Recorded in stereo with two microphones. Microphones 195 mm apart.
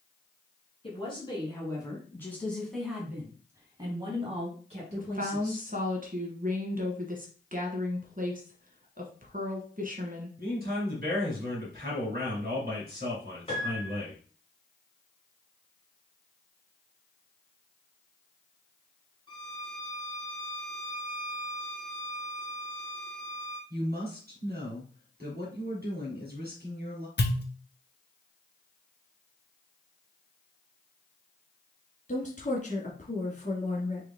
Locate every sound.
0.8 s a woman speaking: 25° left (ahead or behind), 2 m; by 6.0 s 45° right (ahead or behind), 2 m
5.0 s a woman speaking: 45° right (ahead or behind), 1.3 m
10.4 s a man speaking: 50° right (ahead or behind), 2.5 m
13.5 s a piano: 30° left (ahead or behind), 1.7 m
19.3 s a violin: 25° left (ahead or behind), 0.9 m
23.7 s a woman speaking: 55° right (ahead or behind), 2.5 m
27.2 s a pop: 60° left (ahead or behind), 0.8 m
32.1 s a woman speaking: 40° left (ahead or behind), 1.6 m